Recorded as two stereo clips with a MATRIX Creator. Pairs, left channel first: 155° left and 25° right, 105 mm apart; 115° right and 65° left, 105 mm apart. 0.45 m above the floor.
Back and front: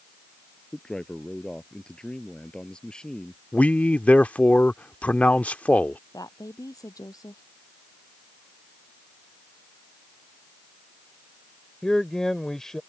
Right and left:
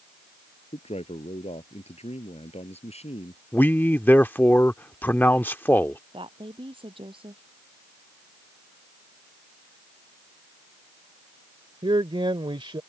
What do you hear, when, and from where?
0.7 s a man speaking: 120° right
3.5 s a man speaking: 150° right
6.1 s a woman speaking: 100° left
11.8 s a man speaking: 75° left